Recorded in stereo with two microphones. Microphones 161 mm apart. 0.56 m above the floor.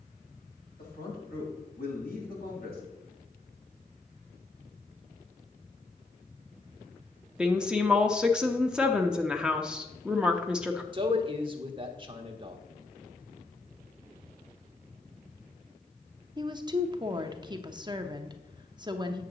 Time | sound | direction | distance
0.8 | a man speaking | 75° left (ahead or behind) | 3 m
7.4 | a woman speaking | 5° right (ahead or behind) | 0.6 m
10.9 | a man speaking | 30° right (ahead or behind) | 1.0 m
16.4 | a woman speaking | 25° right (ahead or behind) | 0.6 m